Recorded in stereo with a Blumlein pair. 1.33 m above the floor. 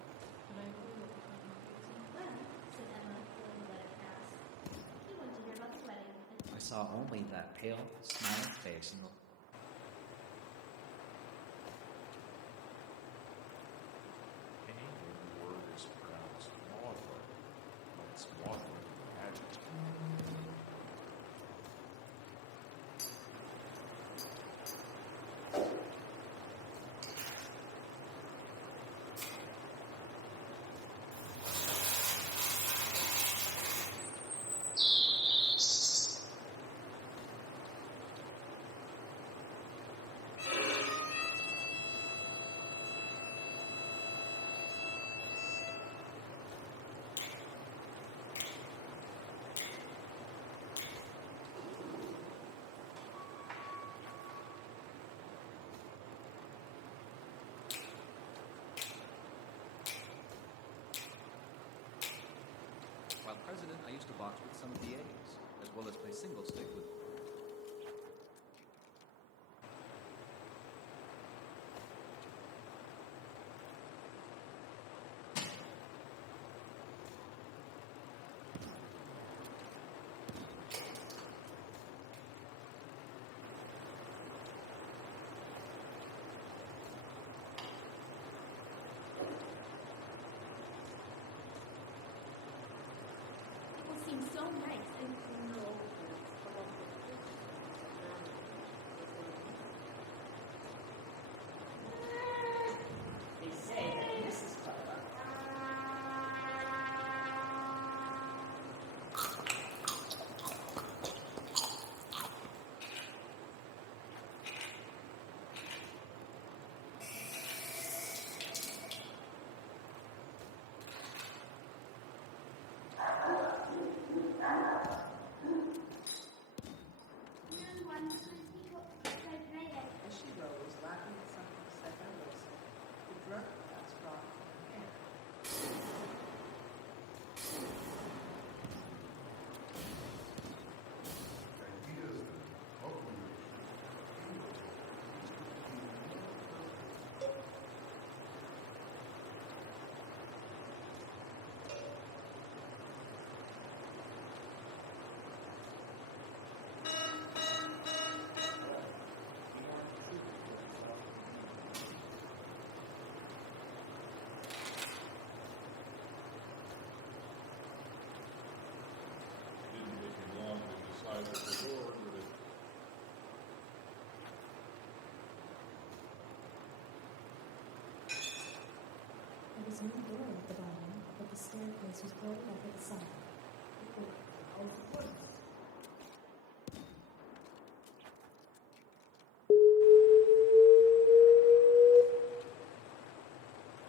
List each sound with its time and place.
0.5 s a woman speaking: 5° right, 0.9 m; by 2.0 s 50° right, 2.5 m
2.1 s a woman speaking: 15° right, 1.4 m
6.5 s a man speaking: 45° right, 0.5 m
8.1 s crumpling: 5° right, 2.0 m
14.7 s a man speaking: 40° left, 0.7 m
19.7 s a phone buzzing: 20° right, 2.5 m
23.0 s a clink: 35° left, 1.0 m
25.5 s a whoosh: 25° left, 1.8 m
27.0 s crumpling: 60° right, 1.2 m
29.2 s a thud: 5° right, 2.5 m
31.1 s crumpling: 55° right, 2.5 m
34.0 s a bird: 5° right, 1.0 m
40.4 s a violin: 60° left, 1.7 m
47.2 s a finger snap: 70° left, 0.7 m
51.5 s a sliding door: 25° right, 2.5 m
57.7 s a finger snap: 40° left, 0.7 m
63.2 s a man speaking: 5° left, 0.5 m
65.9 s a phone ringing: 20° right, 3 m
75.3 s crushing: 45° left, 0.7 m
80.7 s a crack: 50° right, 2.5 m
87.6 s tapping: 30° right, 2.5 m
89.2 s a whoosh: 70° right, 0.8 m
93.8 s a woman speaking: 45° left, 0.7 m
95.2 s a woman speaking: 15° right, 2.5 m
101.7 s a cat meowing: 30° left, 1.6 m
103.4 s a woman speaking: 25° right, 1.4 m
105.1 s a trumpet: 10° right, 3 m
109.1 s chewing: 15° right, 0.8 m
112.8 s a camera shutter: 45° left, 1.1 m
117.0 s a running tap: 20° left, 1.2 m
120.8 s a pop: 70° right, 3 m
123.0 s a dog barking: 70° right, 3 m
126.1 s a clink: 65° left, 0.9 m
127.4 s a child speaking: 5° left, 1.5 m
130.0 s a woman speaking: straight ahead, 1.8 m
135.4 s an explosion: straight ahead, 2.5 m
141.6 s a man speaking: 20° right, 3 m
147.2 s a cowbell: 10° right, 1.1 m
151.7 s a cowbell: 55° right, 1.1 m
156.8 s an alarm: 55° left, 0.9 m
158.6 s a man speaking: 65° right, 0.8 m
161.7 s crushing: 30° right, 1.7 m
164.4 s a pop: 25° right, 1.7 m
169.6 s a man speaking: 15° right, 1.7 m
171.2 s a squeak: 10° right, 0.8 m
178.1 s dishes clattering: 20° right, 1.2 m
179.6 s a woman speaking: 10° left, 1.8 m
183.9 s a man speaking: 55° left, 1.5 m
189.5 s an alarm: 30° left, 0.5 m